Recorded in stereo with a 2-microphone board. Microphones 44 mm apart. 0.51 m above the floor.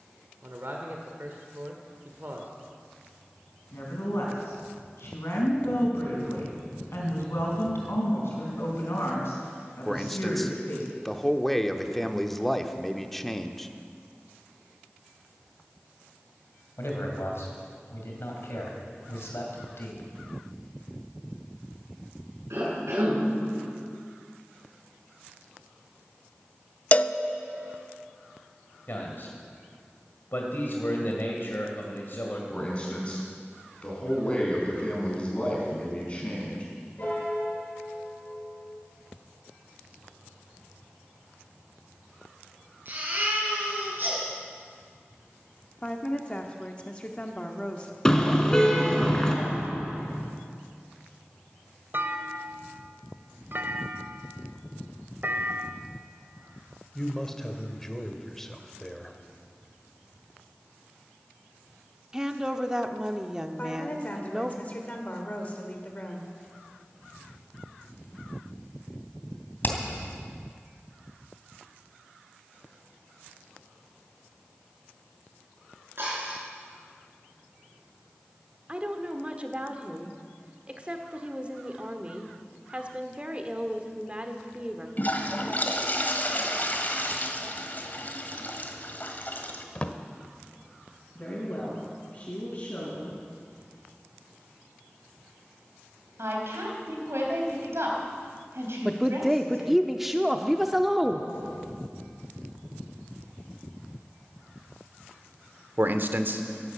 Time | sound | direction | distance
0.4 | a man speaking | 55° right (ahead or behind) | 1.4 m
3.7 | a woman speaking | 65° left (ahead or behind) | 4.5 m
9.8 | a man speaking | 5° left (ahead or behind) | 0.9 m
16.8 | a man speaking | 65° left (ahead or behind) | 3.5 m
22.5 | a cough | 80° right | 7.5 m
26.9 | a cowbell | 35° left (ahead or behind) | 0.5 m
28.9 | a man speaking | 50° left (ahead or behind) | 2.0 m
32.5 | a man speaking | 25° left (ahead or behind) | 4.5 m
37.0 | a piano | 40° left (ahead or behind) | 6.5 m
42.9 | a baby crying | 50° right (ahead or behind) | 5.5 m
45.8 | a woman speaking | 25° left (ahead or behind) | 0.9 m
48.0 | a car horn | 15° left (ahead or behind) | 2.5 m
51.9 | a clunk | 55° right (ahead or behind) | 1.1 m
57.0 | a man speaking | 10° left (ahead or behind) | 1.5 m
62.1 | a woman speaking | 15° right (ahead or behind) | 0.9 m
63.6 | a woman speaking | 35° left (ahead or behind) | 2 m
69.6 | hammering | 45° left (ahead or behind) | 2.5 m
76.0 | dishes clattering | 55° right (ahead or behind) | 5 m
78.7 | a woman speaking | 30° right (ahead or behind) | 1.4 m
85.0 | a toilet flushing | 45° left (ahead or behind) | 1.3 m
89.8 | a drawer | 30° left (ahead or behind) | 0.8 m
91.2 | a woman speaking | 40° left (ahead or behind) | 5 m
96.2 | a woman speaking | 70° right (ahead or behind) | 4 m
98.8 | a woman speaking | 5° right (ahead or behind) | 0.6 m
105.8 | a man speaking | 50° right (ahead or behind) | 1.2 m